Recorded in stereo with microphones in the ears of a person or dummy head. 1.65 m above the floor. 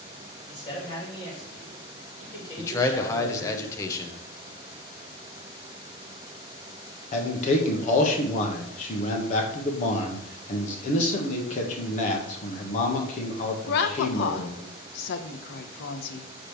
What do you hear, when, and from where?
0.5 s a man speaking: 30° left (ahead or behind), 4.5 m
2.6 s a man speaking: 15° left (ahead or behind), 1.1 m
7.1 s a man speaking: 45° left (ahead or behind), 1.6 m
13.7 s a woman speaking: 60° left (ahead or behind), 1.1 m